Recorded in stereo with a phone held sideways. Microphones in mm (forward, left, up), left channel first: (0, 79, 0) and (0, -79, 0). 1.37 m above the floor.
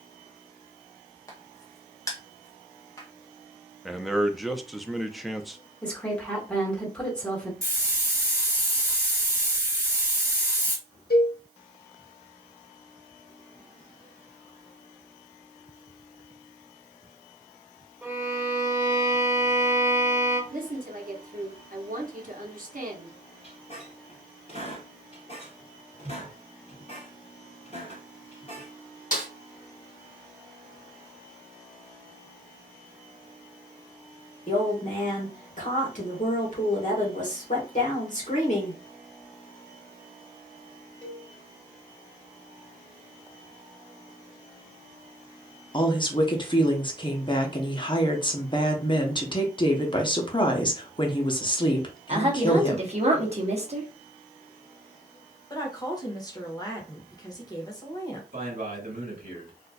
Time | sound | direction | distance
1.3 | a crack | 20° left (ahead or behind) | 1.1 m
3.9 | a man speaking | centre (ahead or behind) | 0.5 m
5.8 | a woman speaking | 5° left (ahead or behind) | 1.6 m
7.6 | a hiss | 20° right (ahead or behind) | 1.3 m
11.1 | a cowbell | 70° left (ahead or behind) | 0.8 m
18.0 | a violin | 15° right (ahead or behind) | 1.5 m
20.5 | a woman speaking | 55° right (ahead or behind) | 1.1 m
23.4 | a squeak | 40° left (ahead or behind) | 2.5 m
29.1 | a snare drum | 50° left (ahead or behind) | 1.6 m
34.5 | a woman speaking | 50° left (ahead or behind) | 1.4 m
41.0 | a cowbell | 5° left (ahead or behind) | 2.0 m
45.7 | a woman speaking | 30° left (ahead or behind) | 0.8 m
52.1 | a woman speaking | 40° right (ahead or behind) | 1.2 m
55.5 | a woman speaking | 25° left (ahead or behind) | 1.3 m
58.3 | a man speaking | 50° right (ahead or behind) | 1.7 m